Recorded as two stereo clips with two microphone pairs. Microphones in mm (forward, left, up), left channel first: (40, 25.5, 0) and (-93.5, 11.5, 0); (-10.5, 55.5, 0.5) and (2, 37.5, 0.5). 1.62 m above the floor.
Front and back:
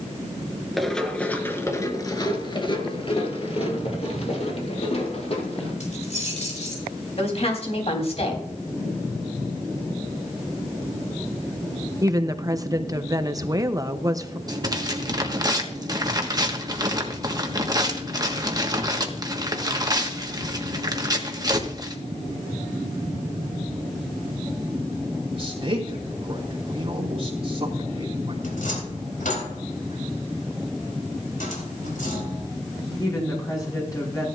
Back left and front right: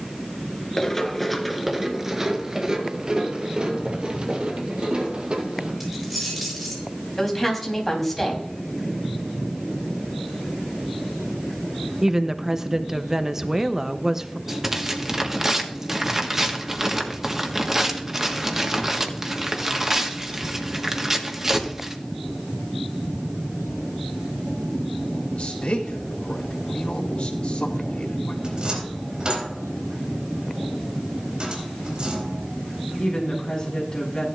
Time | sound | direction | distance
0.8 | running footsteps | 100° left | 1.7 m
5.8 | keys jangling | 35° left | 4.5 m
7.2 | a woman speaking | 45° left | 4 m
12.0 | a woman speaking | 120° right | 0.8 m
14.5 | tearing paper | 125° right | 1.4 m
25.3 | a man speaking | 135° left | 2.5 m
28.4 | a cupboard door | 5° right | 4 m
33.0 | a woman speaking | 70° left | 5.5 m